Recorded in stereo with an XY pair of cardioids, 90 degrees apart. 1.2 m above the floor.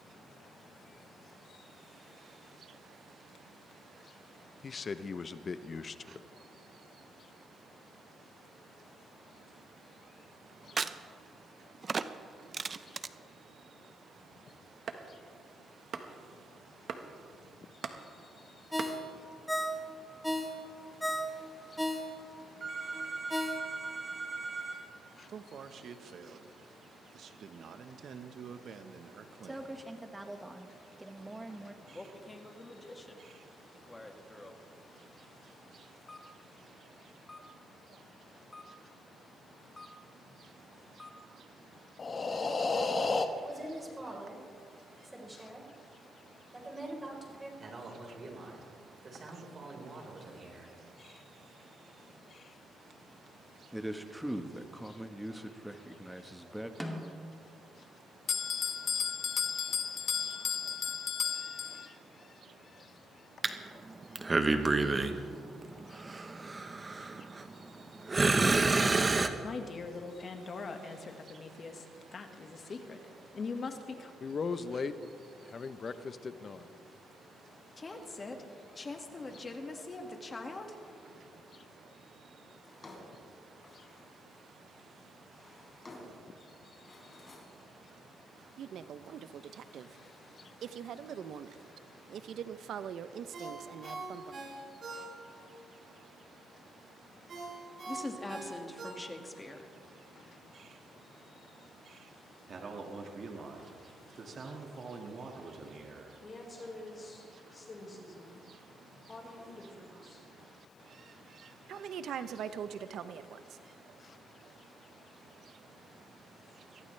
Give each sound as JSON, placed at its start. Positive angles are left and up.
{"t": 4.6, "sound": "a man speaking", "azimuth_deg": 45, "distance_m": 0.7}
{"t": 10.8, "sound": "a crack", "azimuth_deg": -35, "distance_m": 0.7}
{"t": 14.9, "sound": "chopping", "azimuth_deg": -55, "distance_m": 1.4}
{"t": 18.7, "sound": "a ringtone", "azimuth_deg": 10, "distance_m": 1.3}
{"t": 22.6, "sound": "a phone ringing", "azimuth_deg": -35, "distance_m": 6.0}
{"t": 25.3, "sound": "a man speaking", "azimuth_deg": -60, "distance_m": 1.3}
{"t": 29.4, "sound": "a woman speaking", "azimuth_deg": -10, "distance_m": 1.7}
{"t": 31.8, "sound": "a man speaking", "azimuth_deg": 25, "distance_m": 2.0}
{"t": 36.1, "sound": "a camera shutter", "azimuth_deg": 30, "distance_m": 1.7}
{"t": 42.0, "sound": "breathing", "azimuth_deg": 40, "distance_m": 1.1}
{"t": 43.4, "sound": "a woman speaking", "azimuth_deg": -10, "distance_m": 4.0}
{"t": 47.6, "sound": "a man speaking", "azimuth_deg": -40, "distance_m": 4.5}
{"t": 53.7, "sound": "a man speaking", "azimuth_deg": 0, "distance_m": 1.4}
{"t": 56.8, "sound": "a snare drum", "azimuth_deg": 0, "distance_m": 2.5}
{"t": 58.3, "sound": "a bell", "azimuth_deg": 60, "distance_m": 0.8}
{"t": 63.4, "sound": "breathing", "azimuth_deg": -25, "distance_m": 1.1}
{"t": 69.4, "sound": "a woman speaking", "azimuth_deg": 50, "distance_m": 1.7}
{"t": 74.2, "sound": "a man speaking", "azimuth_deg": 50, "distance_m": 0.9}
{"t": 77.8, "sound": "a woman speaking", "azimuth_deg": 35, "distance_m": 2.0}
{"t": 82.6, "sound": "a drawer", "azimuth_deg": 35, "distance_m": 4.5}
{"t": 88.6, "sound": "a woman speaking", "azimuth_deg": -65, "distance_m": 0.7}
{"t": 93.3, "sound": "a ringtone", "azimuth_deg": -50, "distance_m": 6.5}
{"t": 97.9, "sound": "a woman speaking", "azimuth_deg": 25, "distance_m": 1.9}
{"t": 102.5, "sound": "a man speaking", "azimuth_deg": -45, "distance_m": 2.0}
{"t": 106.2, "sound": "a woman speaking", "azimuth_deg": 40, "distance_m": 5.0}
{"t": 111.7, "sound": "a woman speaking", "azimuth_deg": -70, "distance_m": 0.9}